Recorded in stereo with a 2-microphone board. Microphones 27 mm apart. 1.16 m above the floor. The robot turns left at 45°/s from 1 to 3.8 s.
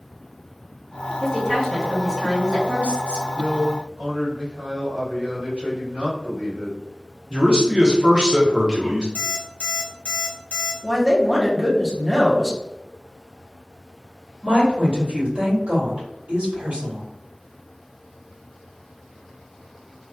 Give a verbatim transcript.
His detachment from his kind is at first. No, honored Mikhail Avianovich, I do not believe it. Eurystheus first said Hercules. Why, they wanted goodness knows. My point of view, thank God, is personal.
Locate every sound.
1.2 s a woman speaking: 20° left, 1.4 m; by 3.2 s 70° right, 1.4 m
3.3 s a man speaking: 30° right (ahead or behind), 1.5 m; by 6.8 s 50° right (ahead or behind), 1.5 m
7.3 s a man speaking: 30° right (ahead or behind), 1.0 m
9.2 s an alarm clock: 60° left (ahead or behind), 0.9 m
10.8 s a man speaking: 15° right (ahead or behind), 0.8 m
14.4 s a woman speaking: 50° right (ahead or behind), 1.7 m